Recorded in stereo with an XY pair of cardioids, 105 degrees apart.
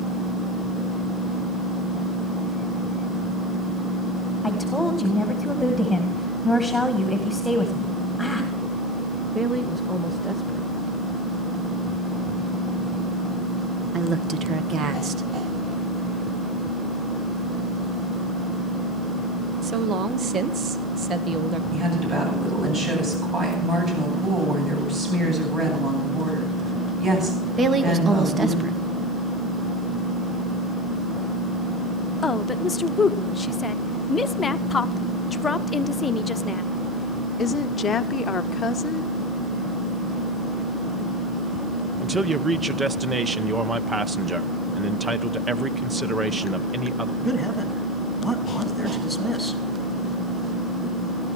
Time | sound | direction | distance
4.4 | a woman speaking | 5° left | 2 m
9.3 | a woman speaking | 15° right | 0.8 m
13.9 | a woman speaking | 55° right | 1.4 m
19.6 | a woman speaking | 45° right | 1.0 m
21.7 | a woman speaking | 50° right | 10 m
27.6 | a woman speaking | 35° right | 1.6 m
32.2 | a woman speaking | 30° left | 0.9 m
37.4 | a woman speaking | 45° left | 0.8 m
42.0 | a man speaking | 20° right | 0.8 m
47.2 | a man speaking | straight ahead | 2.5 m